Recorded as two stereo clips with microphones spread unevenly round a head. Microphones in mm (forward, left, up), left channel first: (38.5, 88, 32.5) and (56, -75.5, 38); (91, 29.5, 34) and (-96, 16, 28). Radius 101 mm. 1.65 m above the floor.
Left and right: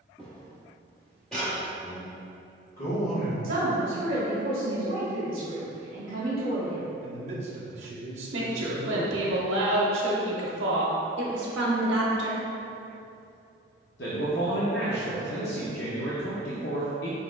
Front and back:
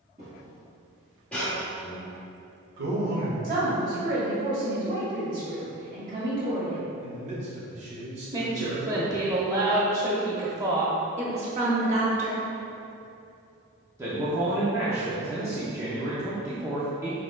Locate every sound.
0.2 s footsteps: straight behind, 1.9 m; by 1.7 s 10° left, 1.7 m
1.8 s a man speaking: 155° left, 1.5 m
3.4 s a woman speaking: 120° right, 1.5 m
7.0 s a man speaking: 125° right, 0.8 m
8.3 s a woman speaking: 105° right, 1.0 m
11.2 s a woman speaking: 115° right, 0.9 m
14.0 s a man speaking: 110° left, 0.6 m